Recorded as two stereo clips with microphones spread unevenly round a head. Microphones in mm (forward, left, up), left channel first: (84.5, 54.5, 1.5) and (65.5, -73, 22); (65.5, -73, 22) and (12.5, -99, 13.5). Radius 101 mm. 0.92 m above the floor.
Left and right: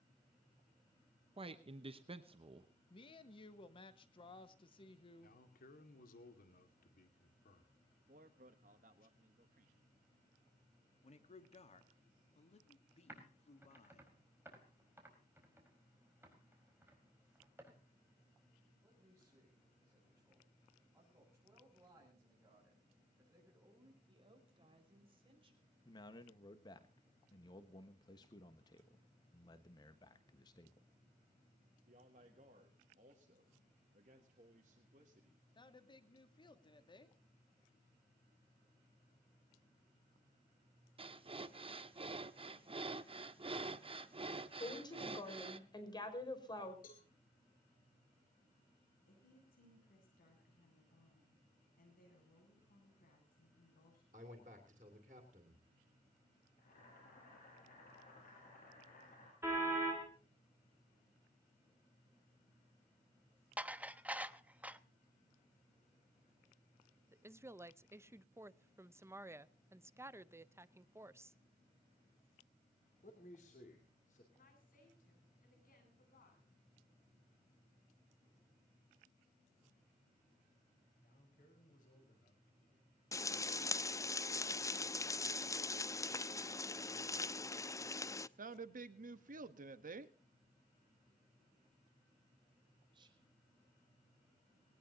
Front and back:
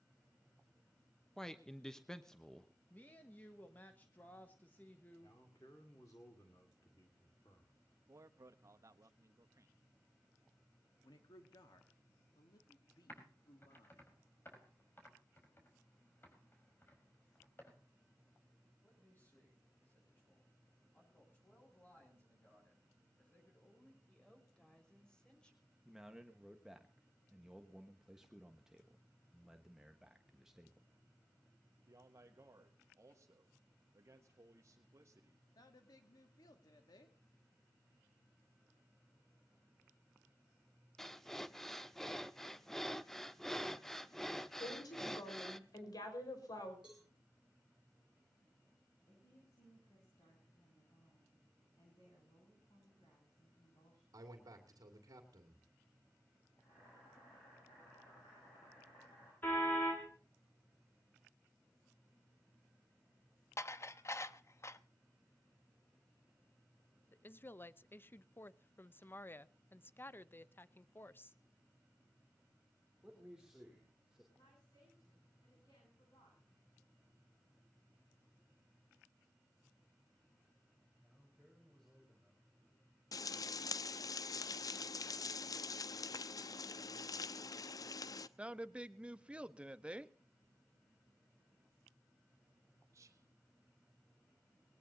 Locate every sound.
1.4 s a man speaking: 60° right, 1.0 m
2.9 s a woman speaking: 95° left, 1.2 m
5.2 s a man speaking: 90° left, 1.9 m
8.1 s a man speaking: 140° right, 1.0 m
11.0 s a man speaking: 50° left, 1.4 m
13.1 s typing on a keyboard: 25° right, 4.5 m
18.8 s a man speaking: 30° right, 6.5 m
24.1 s a woman speaking: 50° right, 5 m
25.9 s a man speaking: 130° left, 1.2 m
31.9 s a man speaking: 140° right, 1.4 m
35.5 s a woman speaking: 35° left, 2.0 m
41.0 s breathing: 55° right, 0.9 m
44.6 s a woman speaking: 25° left, 5 m
46.8 s a cowbell: 120° left, 2.5 m
49.1 s a woman speaking: 85° left, 9 m
54.1 s a man speaking: 150° right, 2.5 m
56.6 s boiling: 75° left, 6.5 m
59.4 s a car horn: 30° right, 7 m
63.6 s dishes clattering: 20° right, 0.8 m
67.1 s a woman speaking: 25° right, 0.8 m
73.0 s a man speaking: 120° left, 2.5 m
74.3 s a woman speaking: 80° left, 8 m
81.0 s a man speaking: 115° left, 5.5 m
83.1 s frying: 10° left, 0.6 m
88.4 s a woman speaking: 85° right, 1.1 m
92.9 s whispering: 165° right, 1.0 m